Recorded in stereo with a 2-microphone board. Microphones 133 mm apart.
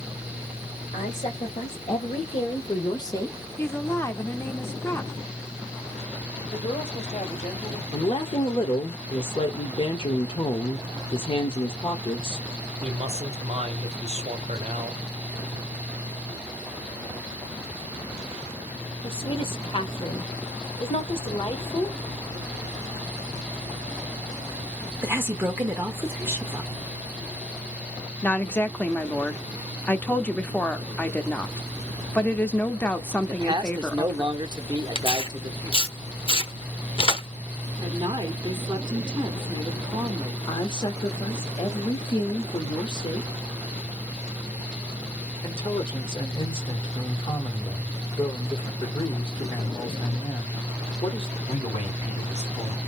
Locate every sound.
0.9 s a woman speaking: 70° left (ahead or behind), 2.5 m; by 3.4 s 15° left (ahead or behind), 0.9 m
3.6 s a woman speaking: 20° left (ahead or behind), 0.8 m
6.5 s a woman speaking: 60° left (ahead or behind), 2 m
7.9 s a woman speaking: 40° left (ahead or behind), 1.0 m
12.8 s a man speaking: 50° right (ahead or behind), 1.5 m
19.0 s a woman speaking: 40° left (ahead or behind), 1.1 m
25.0 s a woman speaking: 15° right (ahead or behind), 1.2 m
28.2 s a woman speaking: 15° left (ahead or behind), 0.7 m
33.3 s a man speaking: 35° right (ahead or behind), 0.9 m
35.0 s tearing paper: 45° left (ahead or behind), 1.0 m
37.8 s a woman speaking: 35° right (ahead or behind), 1.6 m
40.5 s a woman speaking: 35° left (ahead or behind), 1.0 m
45.4 s a man speaking: 40° left (ahead or behind), 2.0 m
51.5 s a man speaking: 55° left (ahead or behind), 2.5 m